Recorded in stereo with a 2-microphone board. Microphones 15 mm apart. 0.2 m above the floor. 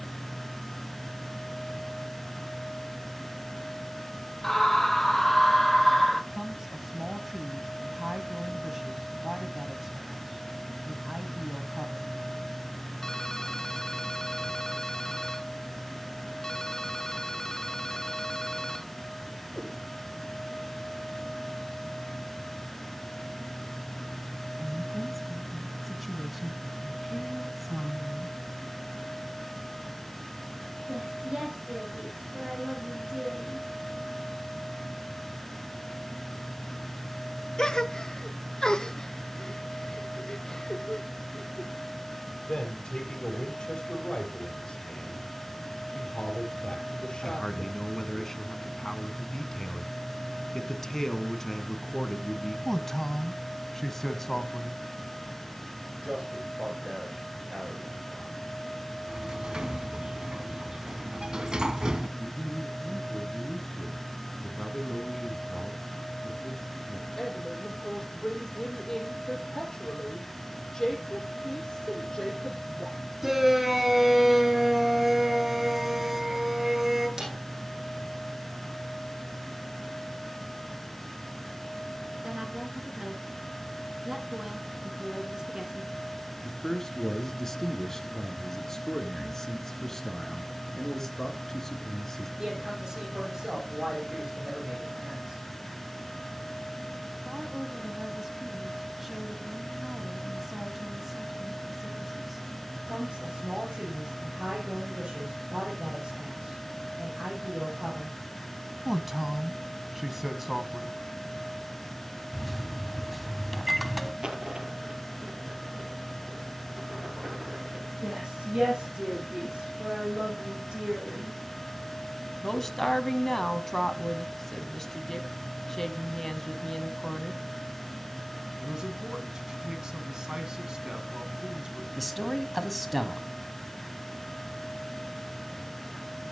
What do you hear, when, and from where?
4.4 s a scream: 25° left (ahead or behind), 1.8 m; by 6.2 s 5° left (ahead or behind), 2.5 m
6.3 s a woman speaking: 25° right (ahead or behind), 1.2 m
13.0 s a ringtone: 35° left (ahead or behind), 0.9 m
19.5 s a cat meowing: 45° right (ahead or behind), 9 m
24.6 s a woman speaking: 10° right (ahead or behind), 1.6 m
30.9 s a woman speaking: 75° right (ahead or behind), 8.5 m
37.6 s a gasp: 45° left (ahead or behind), 0.8 m
42.5 s a man speaking: 60° left (ahead or behind), 5 m
47.2 s a man speaking: 25° left (ahead or behind), 1.7 m
52.6 s a man speaking: 20° left (ahead or behind), 1.3 m
56.0 s a man speaking: 75° right (ahead or behind), 6.5 m
59.1 s a sliding door: 50° right (ahead or behind), 0.6 m
62.2 s a man speaking: 20° left (ahead or behind), 1.7 m
67.2 s a woman speaking: 30° left (ahead or behind), 6 m
73.2 s a shout: 20° right (ahead or behind), 4.5 m
77.2 s a snare drum: 50° right (ahead or behind), 7 m
82.2 s a woman speaking: 45° right (ahead or behind), 2 m
86.4 s a man speaking: 25° left (ahead or behind), 2.5 m
92.4 s a man speaking: 45° right (ahead or behind), 9 m
97.2 s a woman speaking: 15° right (ahead or behind), 1.1 m
102.8 s a woman speaking: 75° right (ahead or behind), 5.5 m
108.8 s a man speaking: 10° right (ahead or behind), 1.3 m
112.3 s a microwave: centre (ahead or behind), 0.9 m
114.2 s a dropped coin: 65° right (ahead or behind), 1.6 m
118.0 s a woman speaking: 80° right, 9.5 m
122.4 s a woman speaking: 20° left (ahead or behind), 1.1 m
128.6 s a man speaking: 40° right (ahead or behind), 1.5 m
132.0 s a man speaking: centre (ahead or behind), 1.5 m